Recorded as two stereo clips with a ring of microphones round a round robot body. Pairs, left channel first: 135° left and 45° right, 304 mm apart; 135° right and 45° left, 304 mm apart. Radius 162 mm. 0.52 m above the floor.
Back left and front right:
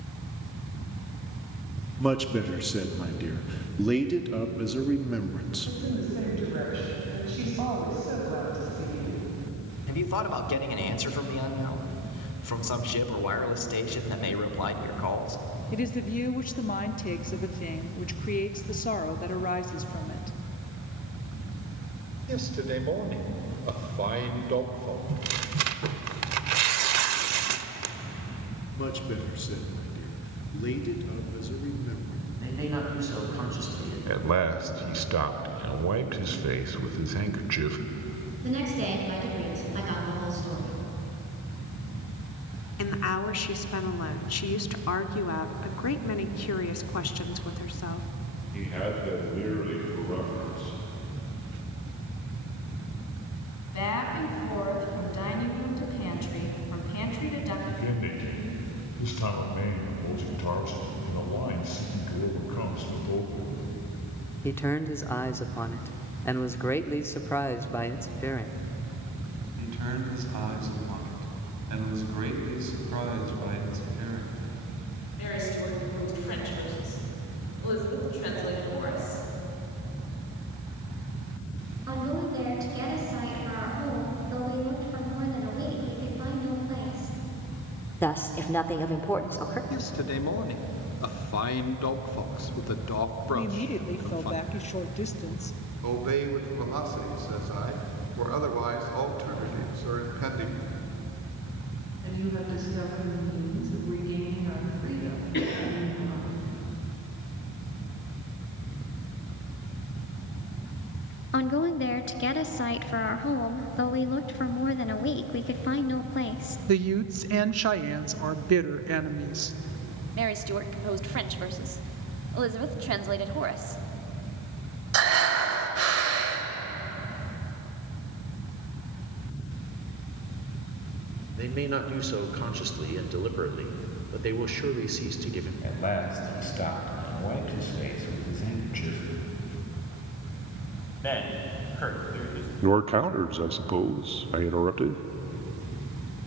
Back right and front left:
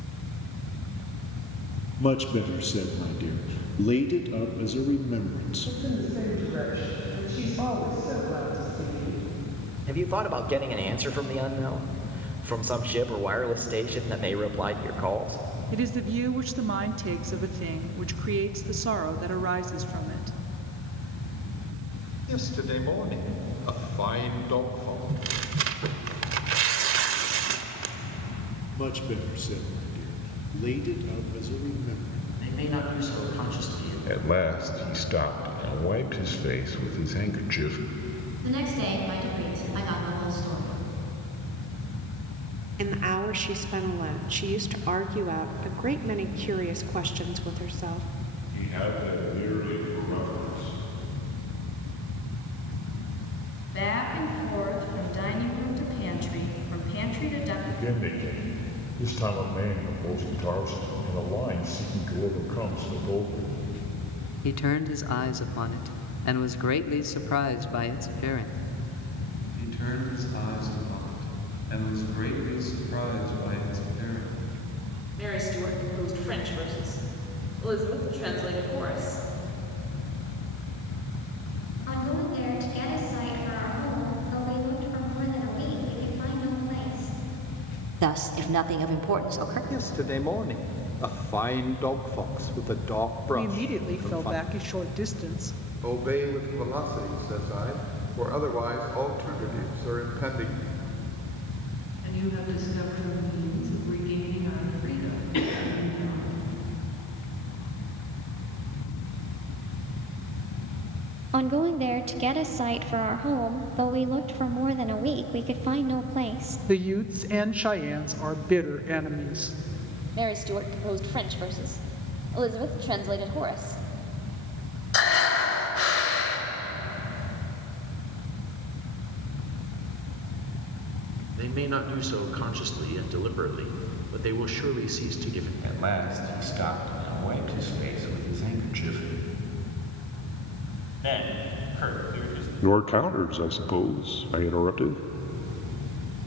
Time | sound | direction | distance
2.0 | a man speaking | 135° right | 1.4 m
5.7 | a woman speaking | 35° right | 4 m
9.9 | a man speaking | 130° left | 1.7 m
15.7 | a woman speaking | 80° left | 0.9 m
22.3 | a man speaking | 105° right | 2.5 m
25.1 | tearing paper | 5° right | 0.9 m
28.7 | a man speaking | 170° left | 1.8 m
32.4 | a man speaking | 125° right | 5.5 m
34.1 | a man speaking | 75° right | 1.8 m
38.4 | a woman speaking | 20° left | 6 m
42.8 | a woman speaking | 105° left | 1.1 m
48.5 | a man speaking | 135° right | 9.5 m
53.7 | a woman speaking | 170° left | 4 m
57.7 | a man speaking | 145° left | 2 m
64.4 | a man speaking | 145° right | 1.1 m
69.6 | a man speaking | 75° right | 4.5 m
75.2 | a woman speaking | 135° left | 7.5 m
81.9 | a woman speaking | 125° right | 7 m
88.0 | a woman speaking | 50° left | 1.3 m
89.7 | a man speaking | 145° left | 1.4 m
93.3 | a woman speaking | 130° left | 1.1 m
95.8 | a man speaking | 40° right | 2 m
102.0 | a woman speaking | 125° right | 7.5 m
105.3 | a cough | 170° right | 5.5 m
111.3 | a woman speaking | 105° left | 1.1 m
116.7 | a woman speaking | 40° right | 0.9 m
120.2 | a woman speaking | 25° right | 1.3 m
124.9 | breathing | 90° right | 1.8 m
131.4 | a man speaking | 10° left | 2.0 m
135.6 | a man speaking | 70° left | 4 m
141.0 | a man speaking | 140° right | 3.5 m
142.6 | a man speaking | 90° right | 0.8 m